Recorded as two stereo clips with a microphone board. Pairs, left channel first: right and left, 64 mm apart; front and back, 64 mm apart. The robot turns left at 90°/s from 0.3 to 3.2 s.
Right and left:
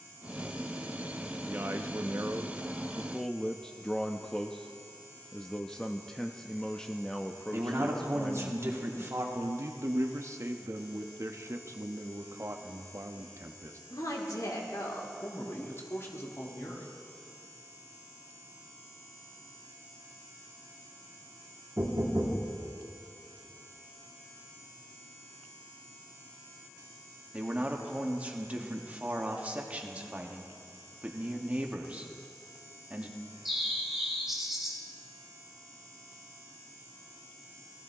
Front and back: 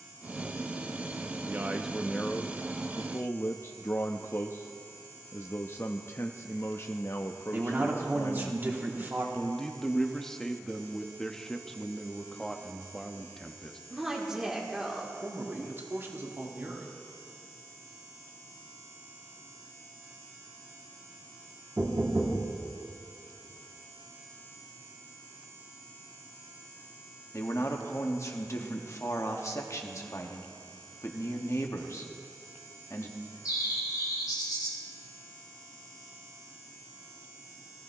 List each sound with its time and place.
1.5 s a man speaking: 140° left, 0.5 m; by 8.5 s 15° right, 0.5 m
7.5 s a man speaking: 125° left, 1.8 m
9.3 s a man speaking: 80° left, 0.8 m
13.9 s a woman speaking: 100° right, 2 m
15.2 s a man speaking: 135° right, 1.6 m
21.8 s knocking: 125° left, 1.7 m
27.3 s a man speaking: 25° left, 1.2 m
33.2 s a bird: 5° left, 2.0 m